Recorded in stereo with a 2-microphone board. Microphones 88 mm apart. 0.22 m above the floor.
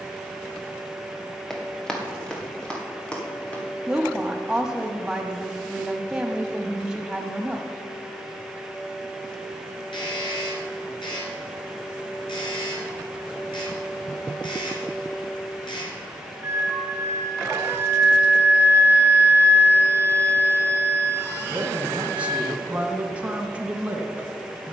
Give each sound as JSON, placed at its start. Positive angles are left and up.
{"t": 1.5, "sound": "running footsteps", "side_deg": 5, "distance_m": 3.0}
{"t": 3.9, "sound": "a woman speaking", "side_deg": -5, "distance_m": 0.9}
{"t": 9.9, "sound": "a doorbell", "side_deg": 70, "distance_m": 4.0}
{"t": 16.4, "sound": "a flute", "side_deg": -30, "distance_m": 1.3}
{"t": 21.4, "sound": "a man speaking", "side_deg": -15, "distance_m": 1.6}